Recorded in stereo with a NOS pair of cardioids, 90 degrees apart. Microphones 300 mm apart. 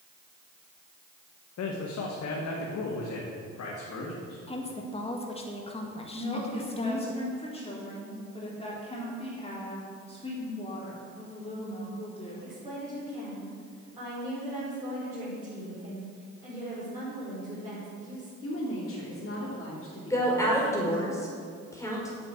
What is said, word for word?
Finish the saucepan that the gruel was in, cried Scrooge. Hence the falls which they accomplish. Milk is best drink for children, but if that cannot be had, sweetened water with a little milk will do. Explain as you can. I knew that I was going to drink tea with him, and yet I was unwilling to advance the use. Human nature is not obliged to be... Go out of doors, count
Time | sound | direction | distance
1.6 | a man speaking | 65° left | 1.5 m
4.5 | a woman speaking | 20° left | 1.9 m
6.1 | a woman speaking | 20° left | 3.5 m
12.4 | a woman speaking | 15° right | 5 m
18.4 | a woman speaking | 45° left | 3 m
20.1 | a woman speaking | 10° left | 5.5 m